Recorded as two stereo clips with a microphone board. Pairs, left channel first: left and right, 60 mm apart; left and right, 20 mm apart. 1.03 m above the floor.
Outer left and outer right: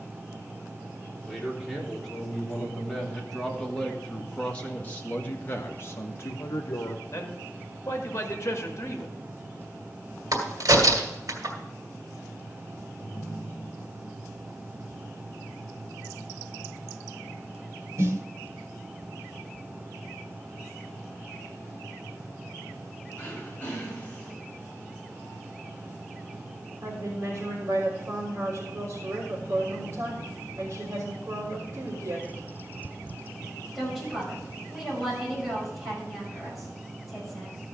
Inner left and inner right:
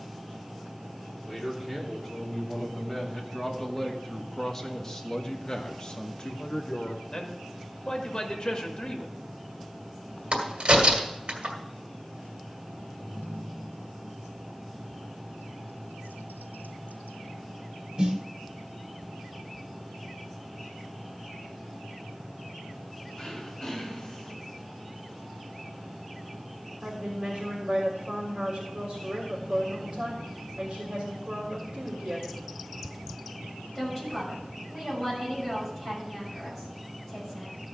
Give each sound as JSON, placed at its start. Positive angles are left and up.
{"t": 1.2, "sound": "a man speaking", "side_deg": 0, "distance_m": 3.0}
{"t": 7.1, "sound": "a man speaking", "side_deg": 50, "distance_m": 1.8}
{"t": 10.3, "sound": "a crack", "side_deg": -80, "distance_m": 1.9}
{"t": 13.0, "sound": "a ringtone", "side_deg": -40, "distance_m": 3.5}
{"t": 18.0, "sound": "a snare drum", "side_deg": -55, "distance_m": 1.2}
{"t": 23.2, "sound": "throat clearing", "side_deg": 25, "distance_m": 2.5}
{"t": 26.8, "sound": "a woman speaking", "side_deg": -50, "distance_m": 3.5}
{"t": 33.8, "sound": "a woman speaking", "side_deg": 0, "distance_m": 5.5}